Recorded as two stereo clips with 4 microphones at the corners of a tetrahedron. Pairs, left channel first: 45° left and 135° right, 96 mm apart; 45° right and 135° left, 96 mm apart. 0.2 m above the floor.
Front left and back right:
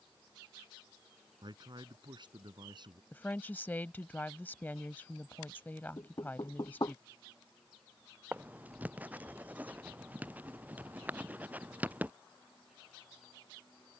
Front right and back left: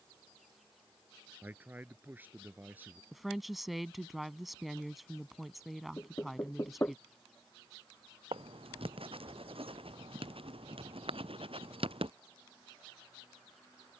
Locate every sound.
1.4 s a man speaking: 155° right
3.1 s a woman speaking: 50° left
6.0 s knocking: 15° left
8.3 s writing: 155° left